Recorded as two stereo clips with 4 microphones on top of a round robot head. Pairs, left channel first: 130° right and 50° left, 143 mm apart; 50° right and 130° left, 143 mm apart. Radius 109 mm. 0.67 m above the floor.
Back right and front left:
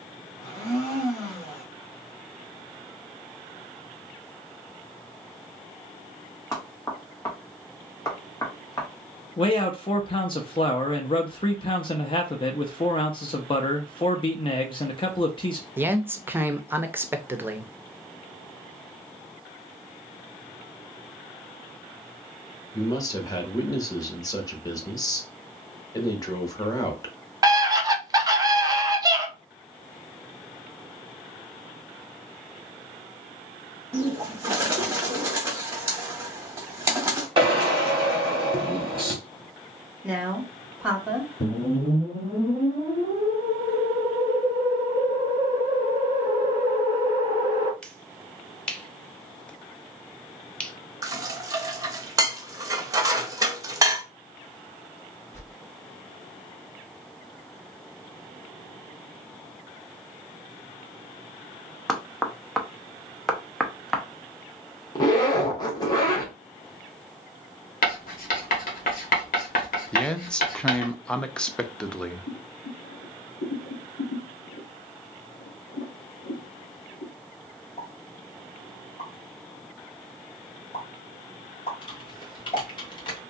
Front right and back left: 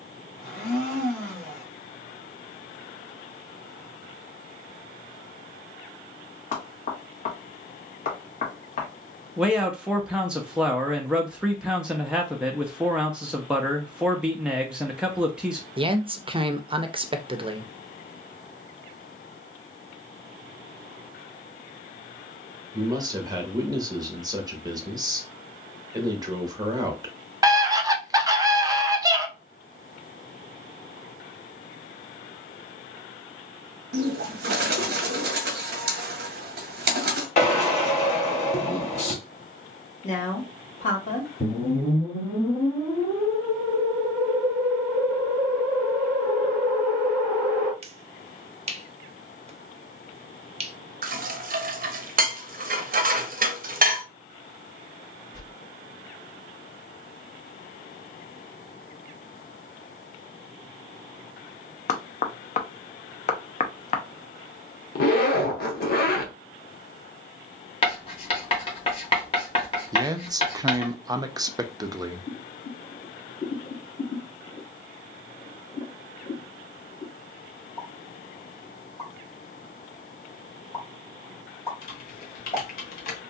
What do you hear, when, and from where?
0.4 s a blender: 60° right, 1.5 m
6.5 s knocking: 70° right, 1.3 m
9.4 s a man speaking: 150° right, 0.5 m
15.8 s a man speaking: 115° left, 0.6 m
22.7 s a man speaking: straight behind, 1.0 m
27.4 s a scream: 90° left, 0.6 m
33.9 s a bird: 125° left, 0.6 m
37.4 s a drill: 5° right, 1.3 m
40.0 s a woman speaking: 30° right, 1.4 m
41.4 s a whoosh: 110° right, 2 m
47.8 s a finger snap: 150° left, 0.7 m
51.0 s dishes clattering: 115° left, 0.5 m
55.3 s a whoosh: 85° right, 1.0 m
61.9 s knocking: 45° right, 0.7 m
65.0 s a zipper: 65° right, 0.8 m
67.8 s writing: 105° right, 0.9 m
69.9 s a man speaking: 155° left, 0.5 m
72.3 s boiling: 105° right, 1.1 m
77.8 s a pop: 95° right, 1.9 m
81.8 s typing on a keyboard: 75° right, 1.0 m